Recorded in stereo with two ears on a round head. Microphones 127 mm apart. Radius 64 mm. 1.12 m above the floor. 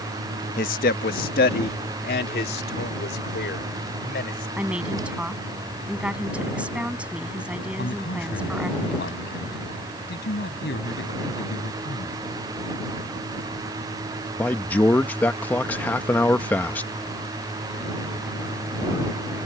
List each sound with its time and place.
0.6 s a man speaking: 65° left (ahead or behind); by 4.5 s 80° left
4.6 s a woman speaking: 10° right (ahead or behind)
7.8 s a man speaking: 85° left
14.4 s a man speaking: 10° left (ahead or behind)